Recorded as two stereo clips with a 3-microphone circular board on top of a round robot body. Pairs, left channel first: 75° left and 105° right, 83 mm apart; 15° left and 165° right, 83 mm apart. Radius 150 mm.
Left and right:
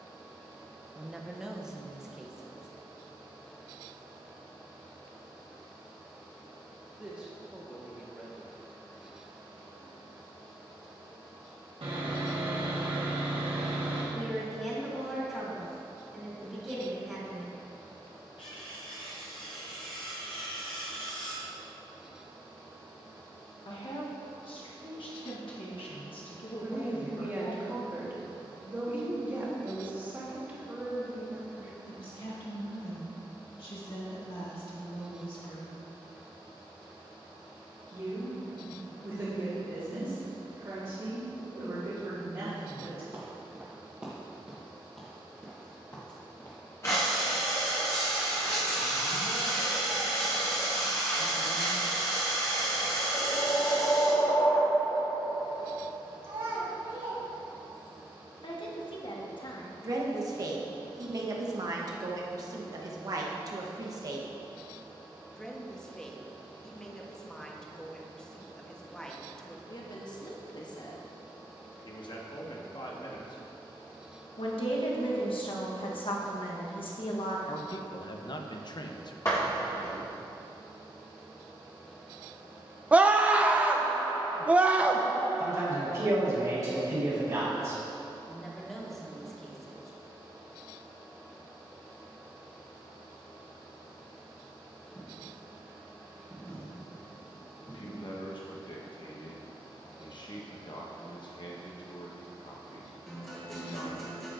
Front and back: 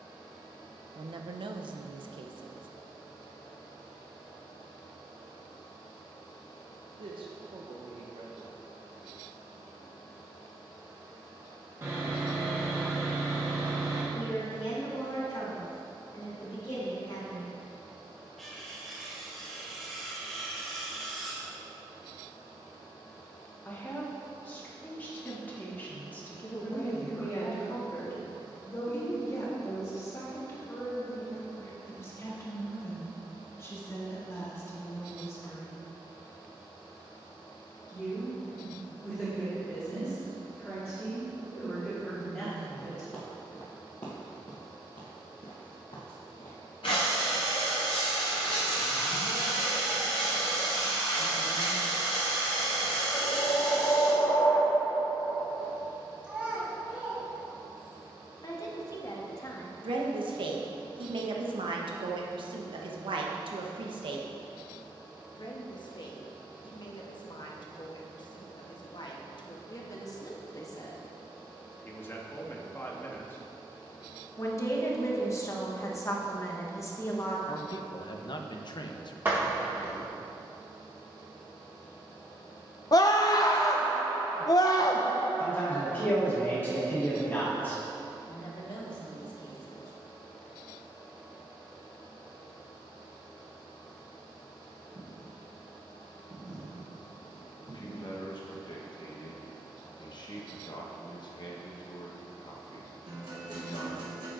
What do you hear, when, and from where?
0.9 s a woman speaking: 175° left, 0.6 m
7.0 s a man speaking: 175° left, 0.9 m
11.8 s sawing: 110° right, 1.3 m
14.1 s a woman speaking: 15° right, 2 m
18.4 s cutlery clinking: 100° left, 0.6 m
23.6 s a woman speaking: 85° left, 1.3 m
26.6 s a woman speaking: 35° right, 1.4 m
31.9 s a woman speaking: 70° left, 2 m
37.9 s a woman speaking: 60° right, 1.8 m
43.1 s footsteps: 60° right, 2 m; by 46.5 s 30° left, 2.5 m
46.8 s breathing: 20° left, 0.7 m
53.1 s a whoosh: 45° left, 0.7 m
56.2 s a child speaking: 90° right, 2.5 m
58.4 s a woman speaking: 55° left, 1.4 m
59.8 s a woman speaking: 150° right, 1.0 m
65.4 s a woman speaking: 5° right, 1.1 m
69.7 s a woman speaking: 55° left, 1.0 m
71.8 s a man speaking: 75° left, 1.0 m
74.4 s a woman speaking: 70° left, 1.1 m
77.5 s a man speaking: 40° left, 0.7 m
79.2 s a door slam: 130° left, 1.8 m
82.9 s a scream: 30° right, 0.6 m
85.4 s a man speaking: 50° right, 2.5 m
88.3 s a woman speaking: 10° right, 1.6 m
95.0 s a dropped coin: 150° left, 1.5 m
97.6 s a man speaking: 45° left, 1.1 m
103.1 s a guitar: 160° left, 1.7 m